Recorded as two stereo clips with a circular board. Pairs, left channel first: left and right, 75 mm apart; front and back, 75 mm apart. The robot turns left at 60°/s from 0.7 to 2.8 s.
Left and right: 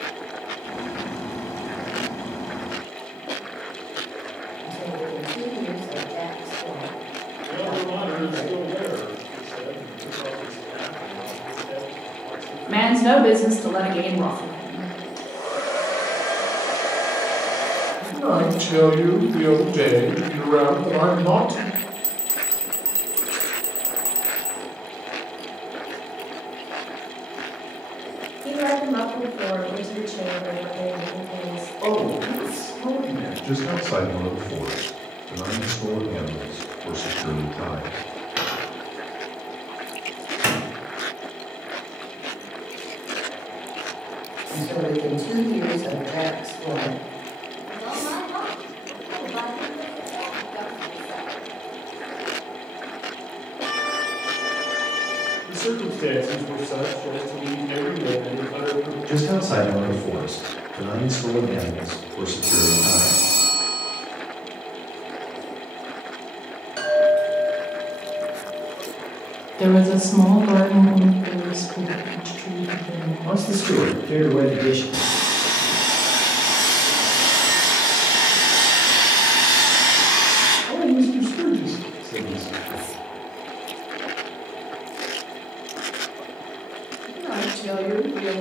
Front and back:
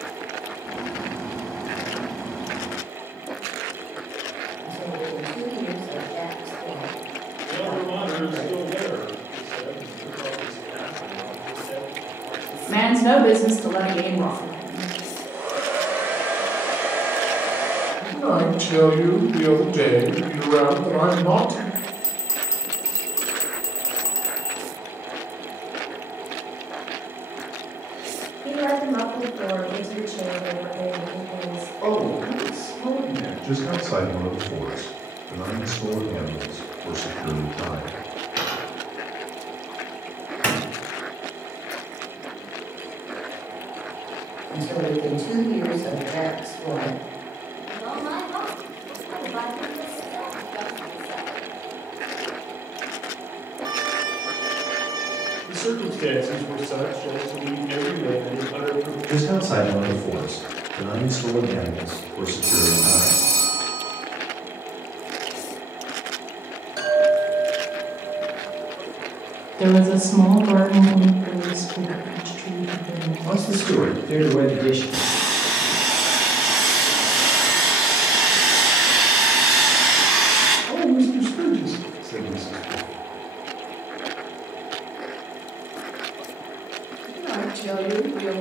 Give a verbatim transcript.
Man's no business to let a game ruffle him. Didn't I tell you the other day, year-round, that I'm not? You let them up on the floor into your chamber where they're making things. Oh, it's floating there. Just outside one of the floors, the nine stored animals were securely tied. And so within two years of Jack's flight, the circumstances were such as to leave every man under. Just outside one of the forest, the nine stolen animals were securely tied. There was a small garden on the forest with a peach tree within. What's the steward? Cleared away the dishes. Oh, Mister Sturgis, said Missus Did I tell you the other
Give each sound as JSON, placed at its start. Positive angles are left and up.
{"t": 4.6, "sound": "a woman speaking", "azimuth_deg": 60, "distance_m": 1.4}
{"t": 7.5, "sound": "a man speaking", "azimuth_deg": -90, "distance_m": 0.9}
{"t": 12.7, "sound": "a woman speaking", "azimuth_deg": 25, "distance_m": 1.0}
{"t": 15.2, "sound": "a hair dryer", "azimuth_deg": 120, "distance_m": 0.6}
{"t": 18.0, "sound": "a man speaking", "azimuth_deg": -45, "distance_m": 0.9}
{"t": 21.8, "sound": "a bell", "azimuth_deg": -45, "distance_m": 0.5}
{"t": 28.4, "sound": "a woman speaking", "azimuth_deg": 165, "distance_m": 1.2}
{"t": 31.8, "sound": "a man speaking", "azimuth_deg": 55, "distance_m": 1.2}
{"t": 33.4, "sound": "a man speaking", "azimuth_deg": 160, "distance_m": 1.2}
{"t": 38.4, "sound": "a dropped coin", "azimuth_deg": -165, "distance_m": 1.2}
{"t": 40.4, "sound": "a clap", "azimuth_deg": -55, "distance_m": 1.0}
{"t": 44.5, "sound": "a woman speaking", "azimuth_deg": 55, "distance_m": 1.6}
{"t": 47.7, "sound": "a woman speaking", "azimuth_deg": 95, "distance_m": 1.8}
{"t": 53.6, "sound": "a violin", "azimuth_deg": -175, "distance_m": 0.6}
{"t": 55.5, "sound": "a man speaking", "azimuth_deg": 95, "distance_m": 1.0}
{"t": 59.1, "sound": "a man speaking", "azimuth_deg": -155, "distance_m": 1.1}
{"t": 62.4, "sound": "a phone ringing", "azimuth_deg": 140, "distance_m": 1.3}
{"t": 66.8, "sound": "a chime", "azimuth_deg": 165, "distance_m": 1.0}
{"t": 69.6, "sound": "a woman speaking", "azimuth_deg": 145, "distance_m": 0.9}
{"t": 73.2, "sound": "a man speaking", "azimuth_deg": 75, "distance_m": 1.7}
{"t": 74.9, "sound": "sawing", "azimuth_deg": 95, "distance_m": 1.2}
{"t": 80.7, "sound": "a man speaking", "azimuth_deg": 95, "distance_m": 1.8}
{"t": 87.1, "sound": "a man speaking", "azimuth_deg": 45, "distance_m": 0.9}